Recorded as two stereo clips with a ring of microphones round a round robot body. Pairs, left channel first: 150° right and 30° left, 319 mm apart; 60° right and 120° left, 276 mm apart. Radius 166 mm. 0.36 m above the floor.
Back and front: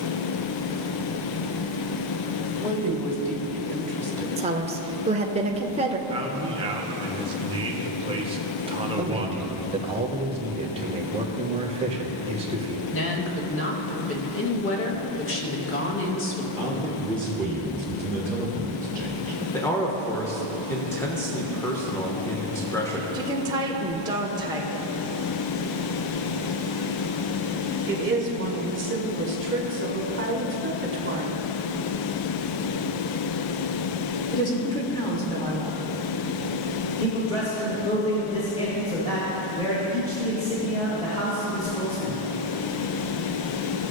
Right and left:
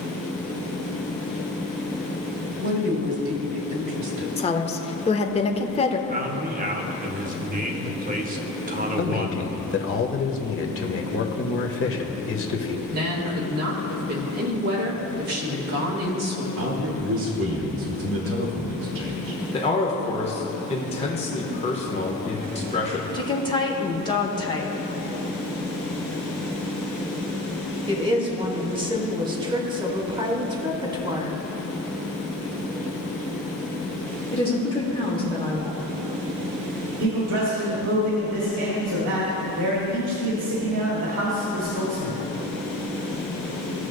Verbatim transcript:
William was deeply interested. Sellers, who had been a Confederate, found me out and has named the place Tonawanda. That all that is needed to make working more efficient is to feed. Nan could not have been any wetter if she had gone in swimming. Albert Wiss Williams was in the telephone exchange. They are, of course, intensely personal in expression. Chicken tight and dog tight. It is one of the simplest tricks of a pilot's repertoire. It is a hundred pounds that I love. People dressed in the clothing of this age or that, wearing each the insignia of the house of the spokesman.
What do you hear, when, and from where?
2.6 s a woman speaking: 130° left, 1.8 m
4.4 s a woman speaking: 20° right, 0.8 m
6.1 s a man speaking: 90° left, 1.0 m
9.0 s a man speaking: 35° right, 1.2 m
12.9 s a woman speaking: 170° left, 1.6 m
16.6 s a man speaking: 130° left, 1.3 m
19.5 s a man speaking: 80° right, 1.0 m
23.1 s a woman speaking: 20° right, 0.8 m
27.9 s a woman speaking: 55° left, 1.5 m
34.3 s a woman speaking: 95° right, 1.4 m
37.0 s a man speaking: 140° left, 2 m